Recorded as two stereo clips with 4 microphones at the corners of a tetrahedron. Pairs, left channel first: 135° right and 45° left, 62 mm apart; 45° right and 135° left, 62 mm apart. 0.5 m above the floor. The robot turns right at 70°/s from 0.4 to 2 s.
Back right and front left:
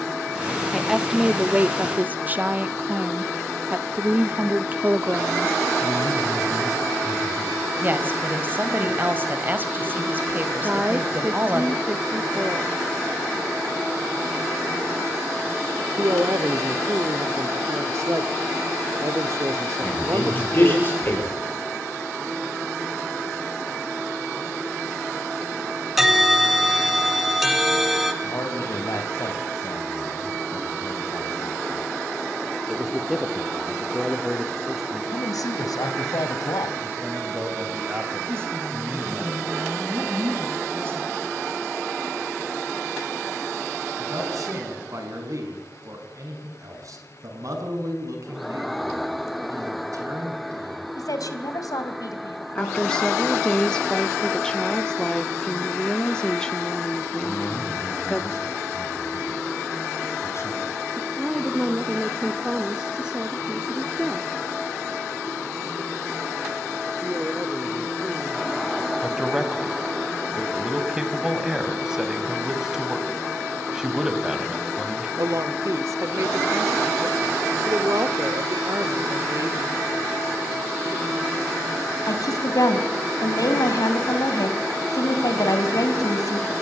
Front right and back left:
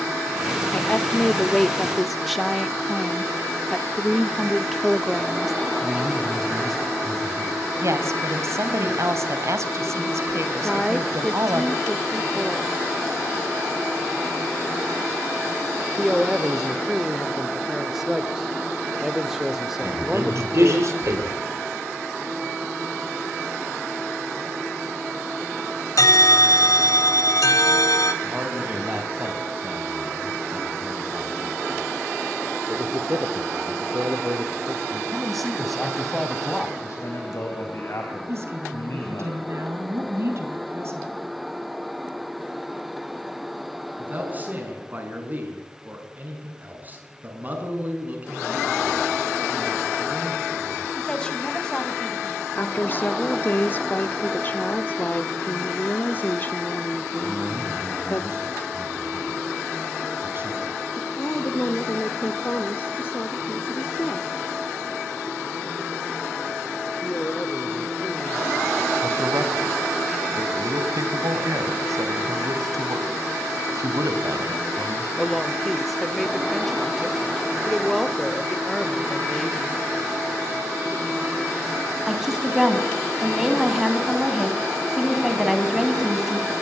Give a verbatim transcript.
I estimated the weight of this giant coin at three hundred kilograms. Yes, but if somebody else had asked to see his papers, it would have been all up. fifty-four. P O Evans and crew have been preparing sledges. Evans shows himself one judicious paper. It was with difficulty that the girl averted the first one. Come and see us after five o'clock. And then go at the after midnight. Without sin, by your leave, or anything else, the motherly looking He said she never saw the baby. After several days' fight for the child's life came the realization one evening that why did my mother make him promise to sell the place at his death? But directly, with a little capable air setting her wits to work, she would have had enough money. A long peace had made the country indifferent to the welfare of the army and navy. I kissed the ground and laying my hand upon my head signified that I was ready to receive the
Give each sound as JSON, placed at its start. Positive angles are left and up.
{"t": 0.7, "sound": "a woman speaking", "azimuth_deg": -40, "distance_m": 0.7}
{"t": 5.8, "sound": "a man speaking", "azimuth_deg": -135, "distance_m": 3.5}
{"t": 7.8, "sound": "a woman speaking", "azimuth_deg": 105, "distance_m": 3.0}
{"t": 10.6, "sound": "a woman speaking", "azimuth_deg": 55, "distance_m": 0.7}
{"t": 16.0, "sound": "a man speaking", "azimuth_deg": 55, "distance_m": 1.2}
{"t": 19.8, "sound": "a man speaking", "azimuth_deg": 170, "distance_m": 9.5}
{"t": 26.0, "sound": "a bell", "azimuth_deg": -40, "distance_m": 2.5}
{"t": 28.2, "sound": "a man speaking", "azimuth_deg": -165, "distance_m": 3.5}
{"t": 32.7, "sound": "a man speaking", "azimuth_deg": 130, "distance_m": 1.5}
{"t": 35.1, "sound": "a man speaking", "azimuth_deg": -135, "distance_m": 3.0}
{"t": 36.8, "sound": "a man speaking", "azimuth_deg": -15, "distance_m": 4.0}
{"t": 38.3, "sound": "a woman speaking", "azimuth_deg": 95, "distance_m": 4.0}
{"t": 44.0, "sound": "a man speaking", "azimuth_deg": 75, "distance_m": 6.0}
{"t": 51.0, "sound": "a woman speaking", "azimuth_deg": -120, "distance_m": 3.5}
{"t": 52.5, "sound": "a woman speaking", "azimuth_deg": -65, "distance_m": 0.8}
{"t": 57.2, "sound": "a man speaking", "azimuth_deg": -175, "distance_m": 4.0}
{"t": 61.0, "sound": "a woman speaking", "azimuth_deg": -25, "distance_m": 1.3}
{"t": 67.0, "sound": "a man speaking", "azimuth_deg": -5, "distance_m": 1.1}
{"t": 69.0, "sound": "a man speaking", "azimuth_deg": 125, "distance_m": 3.0}
{"t": 75.2, "sound": "a woman speaking", "azimuth_deg": 45, "distance_m": 1.2}
{"t": 82.1, "sound": "a woman speaking", "azimuth_deg": -145, "distance_m": 3.5}